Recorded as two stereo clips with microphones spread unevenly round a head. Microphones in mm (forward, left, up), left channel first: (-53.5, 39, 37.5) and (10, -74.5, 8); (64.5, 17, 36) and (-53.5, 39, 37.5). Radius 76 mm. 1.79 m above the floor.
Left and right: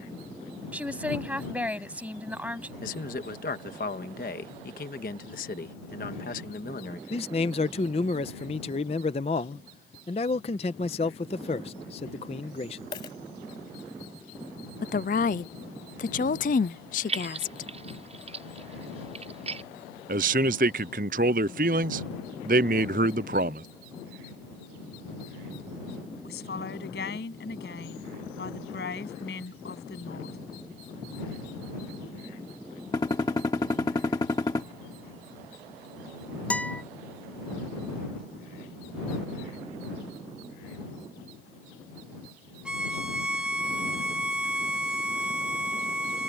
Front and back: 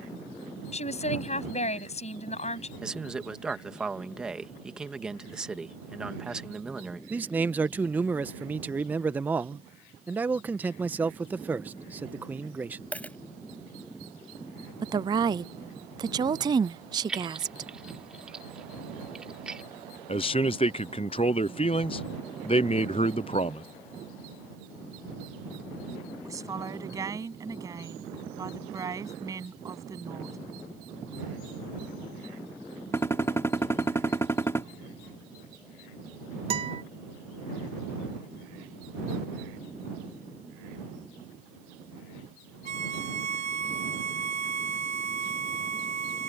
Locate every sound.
0.7 s a woman speaking: 20° left
2.8 s a man speaking: 85° left
7.1 s a man speaking: 95° left
12.9 s a dropped coin: 65° left
14.8 s a woman speaking: 115° left
17.1 s keys jangling: 105° right
20.1 s a man speaking: 50° right
26.2 s a woman speaking: 105° left
32.9 s a gunshot: 60° left
36.5 s a guitar: straight behind
42.6 s a violin: 150° right